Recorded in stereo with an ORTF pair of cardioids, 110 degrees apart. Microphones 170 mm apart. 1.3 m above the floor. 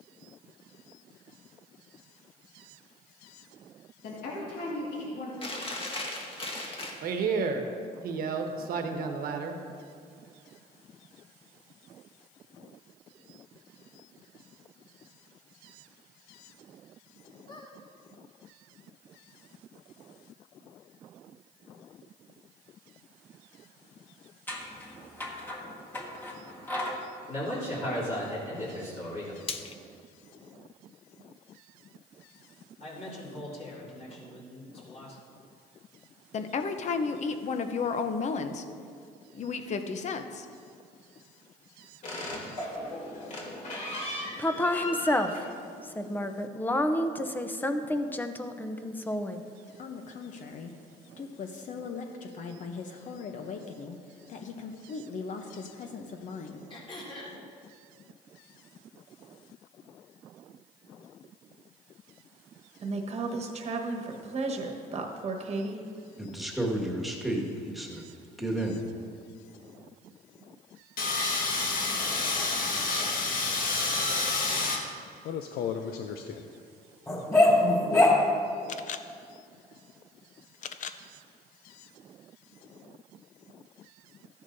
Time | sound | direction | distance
4.0 | a woman speaking | 70° left | 1.9 m
5.4 | chewing | 30° left | 1.6 m
7.0 | a man speaking | 60° right | 1.3 m
17.5 | a squeak | 25° left | 1.8 m
24.5 | scissors | 10° left | 1.6 m
27.3 | a man speaking | 45° left | 3 m
29.5 | frying | 35° left | 0.7 m
32.8 | a man speaking | 40° left | 4 m
36.3 | a woman speaking | 45° left | 0.8 m
42.0 | a squeak | 50° left | 3 m
44.4 | a woman speaking | 10° left | 0.7 m
49.8 | a woman speaking | 50° left | 0.8 m
56.7 | throat clearing | 30° left | 4 m
62.8 | a woman speaking | 40° right | 1.4 m
66.2 | a man speaking | straight ahead | 1.8 m
71.0 | sawing | 55° left | 1.6 m
75.2 | a man speaking | 70° left | 0.6 m
77.1 | a dog barking | 15° left | 3 m
78.7 | a camera shutter | 50° left | 0.5 m